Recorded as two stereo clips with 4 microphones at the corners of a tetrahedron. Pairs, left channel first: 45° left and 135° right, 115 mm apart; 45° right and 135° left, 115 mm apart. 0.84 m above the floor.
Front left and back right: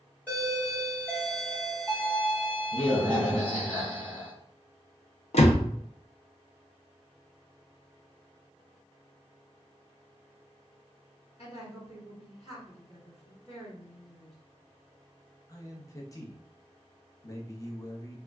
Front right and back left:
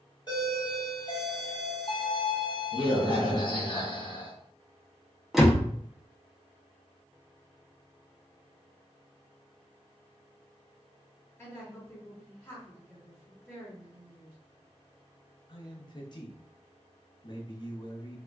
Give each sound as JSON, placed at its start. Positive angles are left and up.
{"t": 0.3, "sound": "a doorbell", "azimuth_deg": -30, "distance_m": 1.6}
{"t": 5.3, "sound": "a door slam", "azimuth_deg": 50, "distance_m": 0.7}
{"t": 11.4, "sound": "a woman speaking", "azimuth_deg": 25, "distance_m": 1.6}
{"t": 15.5, "sound": "a man speaking", "azimuth_deg": -10, "distance_m": 0.8}